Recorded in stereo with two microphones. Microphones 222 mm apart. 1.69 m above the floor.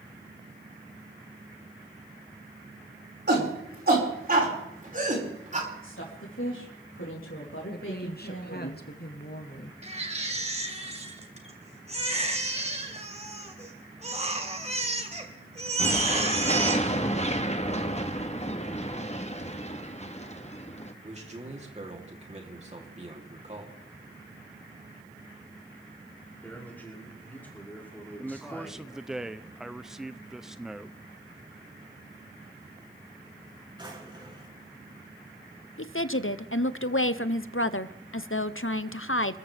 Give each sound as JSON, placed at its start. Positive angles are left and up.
{"t": 3.3, "sound": "a shout", "side_deg": -50, "distance_m": 5.5}
{"t": 5.8, "sound": "a woman speaking", "side_deg": 65, "distance_m": 3.5}
{"t": 7.7, "sound": "a woman speaking", "side_deg": 45, "distance_m": 0.9}
{"t": 9.8, "sound": "a baby crying", "side_deg": -30, "distance_m": 2.5}
{"t": 15.8, "sound": "an explosion", "side_deg": 30, "distance_m": 1.2}
{"t": 21.0, "sound": "a man speaking", "side_deg": -30, "distance_m": 3.0}
{"t": 26.4, "sound": "a man speaking", "side_deg": 10, "distance_m": 5.5}
{"t": 28.2, "sound": "a man speaking", "side_deg": 0, "distance_m": 0.6}
{"t": 33.8, "sound": "a drawer", "side_deg": -20, "distance_m": 4.5}
{"t": 35.8, "sound": "a woman speaking", "side_deg": 65, "distance_m": 0.8}